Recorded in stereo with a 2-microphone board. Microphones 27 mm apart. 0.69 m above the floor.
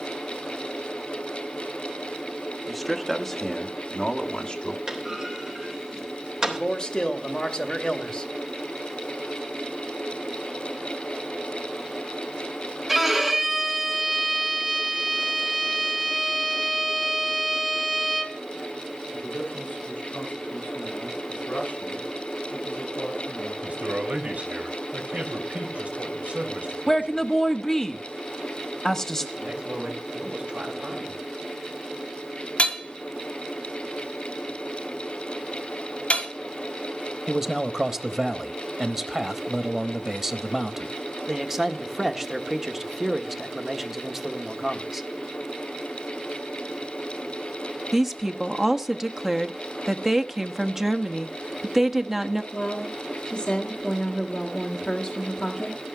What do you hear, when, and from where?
2.7 s a man speaking: centre (ahead or behind), 1.4 m; by 4.8 s 35° left (ahead or behind), 1.8 m
4.9 s a clunk: 30° right (ahead or behind), 3.5 m
6.4 s a man speaking: 30° left (ahead or behind), 2 m
12.9 s a violin: 15° right (ahead or behind), 2.5 m
19.1 s a man speaking: 50° left (ahead or behind), 9.5 m
23.6 s a man speaking: 65° right (ahead or behind), 3 m
26.9 s a woman speaking: 20° left (ahead or behind), 0.9 m
29.4 s a man speaking: 60° right (ahead or behind), 3.5 m
32.6 s hammering: 45° left (ahead or behind), 1.8 m
37.3 s a man speaking: 20° right (ahead or behind), 0.9 m
41.3 s a man speaking: 15° right (ahead or behind), 1.2 m
47.9 s a woman speaking: 15° right (ahead or behind), 0.9 m
52.5 s a woman speaking: 30° left (ahead or behind), 1.6 m